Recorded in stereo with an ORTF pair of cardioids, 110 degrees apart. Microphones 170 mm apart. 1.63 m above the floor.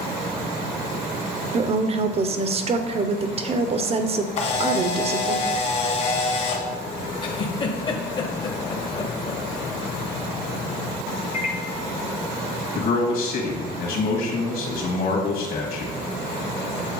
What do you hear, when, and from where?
1.5 s a woman speaking: 35° right, 0.8 m
4.4 s a camera shutter: 45° left, 1.4 m
7.2 s a giggle: 30° left, 1.0 m
11.3 s a microwave: 50° left, 1.7 m
12.8 s a man speaking: 60° left, 1.9 m